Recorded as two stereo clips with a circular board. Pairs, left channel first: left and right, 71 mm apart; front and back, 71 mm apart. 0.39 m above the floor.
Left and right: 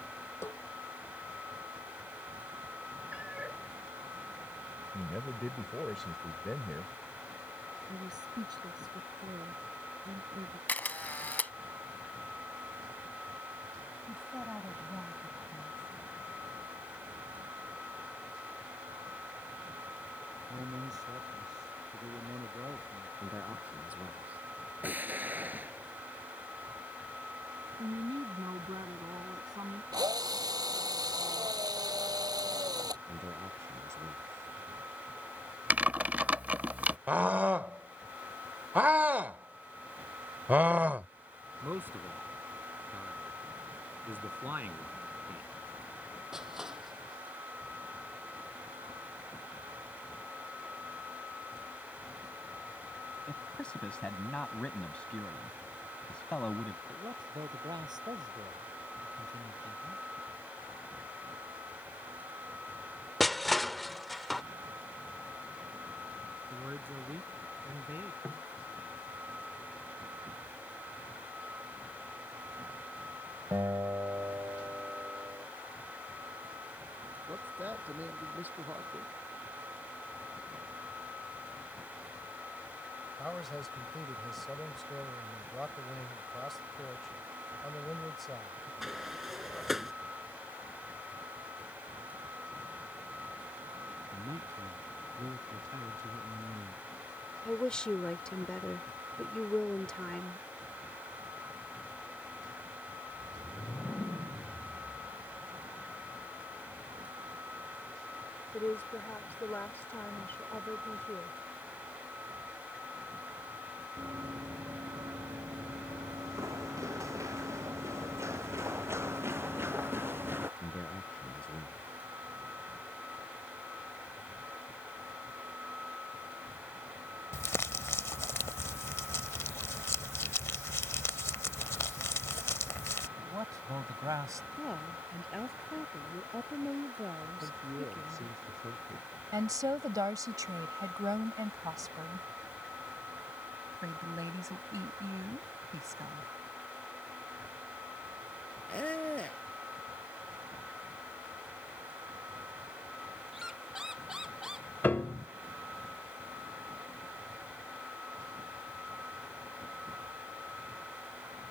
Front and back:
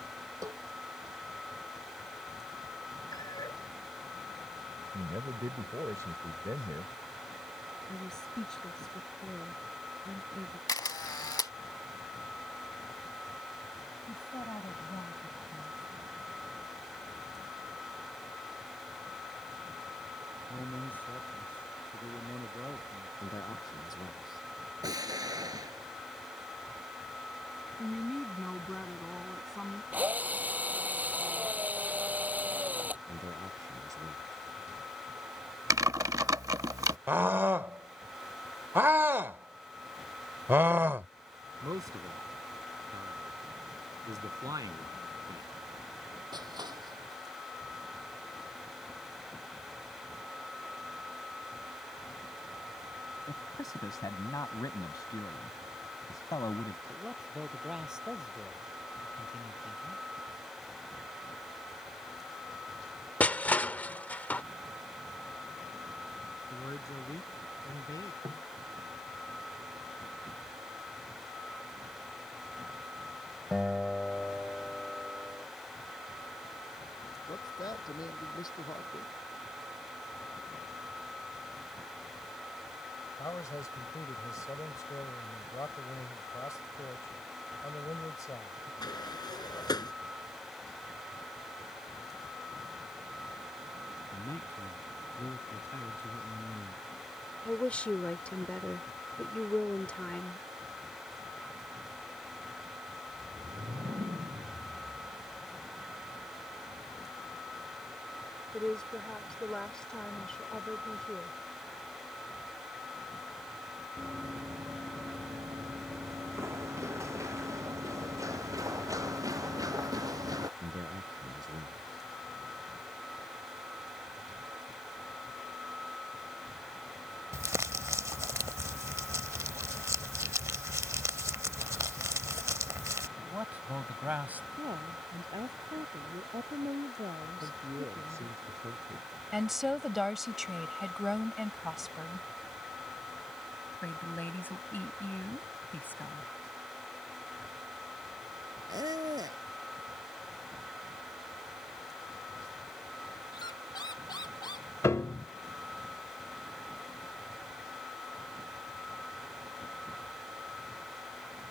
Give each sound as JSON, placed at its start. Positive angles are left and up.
{"t": 0.4, "sound": "a snare drum", "azimuth_deg": 140}
{"t": 3.1, "sound": "a cat meowing", "azimuth_deg": -20}
{"t": 4.9, "sound": "a man speaking", "azimuth_deg": 175}
{"t": 7.9, "sound": "a woman speaking", "azimuth_deg": -85}
{"t": 10.7, "sound": "a camera shutter", "azimuth_deg": 25}
{"t": 14.1, "sound": "a woman speaking", "azimuth_deg": -15}
{"t": 20.5, "sound": "a man speaking", "azimuth_deg": -65}
{"t": 23.2, "sound": "a man speaking", "azimuth_deg": -20}
{"t": 24.8, "sound": "an explosion", "azimuth_deg": -155}
{"t": 27.8, "sound": "a woman speaking", "azimuth_deg": -90}
{"t": 29.9, "sound": "a drill", "azimuth_deg": -115}
{"t": 33.1, "sound": "a man speaking", "azimuth_deg": -140}
{"t": 35.7, "sound": "typing on a keyboard", "azimuth_deg": -155}
{"t": 37.1, "sound": "a scream", "azimuth_deg": -140}
{"t": 41.6, "sound": "a man speaking", "azimuth_deg": -150}
{"t": 46.3, "sound": "crushing", "azimuth_deg": -175}
{"t": 53.3, "sound": "a man speaking", "azimuth_deg": 15}
{"t": 56.9, "sound": "a man speaking", "azimuth_deg": -100}
{"t": 63.2, "sound": "crushing", "azimuth_deg": 0}
{"t": 66.5, "sound": "a man speaking", "azimuth_deg": -30}
{"t": 68.2, "sound": "knocking", "azimuth_deg": -165}
{"t": 73.5, "sound": "a guitar", "azimuth_deg": -100}
{"t": 77.3, "sound": "a man speaking", "azimuth_deg": -25}
{"t": 83.2, "sound": "a man speaking", "azimuth_deg": 0}
{"t": 88.8, "sound": "a sliding door", "azimuth_deg": -5}
{"t": 94.1, "sound": "a man speaking", "azimuth_deg": -55}
{"t": 97.5, "sound": "a woman speaking", "azimuth_deg": 35}
{"t": 103.1, "sound": "a whoosh", "azimuth_deg": 155}
{"t": 108.5, "sound": "a woman speaking", "azimuth_deg": 70}
{"t": 114.0, "sound": "running footsteps", "azimuth_deg": -120}
{"t": 120.6, "sound": "a man speaking", "azimuth_deg": 160}
{"t": 127.3, "sound": "crumpling", "azimuth_deg": 140}
{"t": 133.2, "sound": "a man speaking", "azimuth_deg": -115}
{"t": 134.6, "sound": "a woman speaking", "azimuth_deg": 180}
{"t": 137.4, "sound": "a man speaking", "azimuth_deg": -130}
{"t": 139.3, "sound": "a woman speaking", "azimuth_deg": -95}
{"t": 143.8, "sound": "a woman speaking", "azimuth_deg": -60}
{"t": 148.7, "sound": "a squeak", "azimuth_deg": 160}
{"t": 153.3, "sound": "a squeak", "azimuth_deg": -10}
{"t": 154.8, "sound": "a piano", "azimuth_deg": 35}